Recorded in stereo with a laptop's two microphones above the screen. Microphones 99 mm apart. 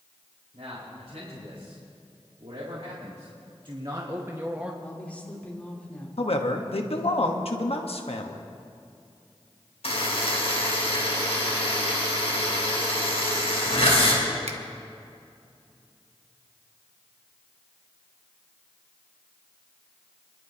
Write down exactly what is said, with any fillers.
Now, attend to this. Whatever happens, do not open your ark. I'll be slipping off now. However, they belong to the mouse family.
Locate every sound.
0.5 s a man speaking: 85° right, 4.5 m; by 4.7 s 5° right (ahead or behind), 1.5 m
4.8 s a woman speaking: 15° left (ahead or behind), 3.5 m
6.2 s a man speaking: 65° left (ahead or behind), 1.3 m
9.8 s a buzzer: 75° left (ahead or behind), 4 m
14.5 s a finger snap: 80° right, 1.1 m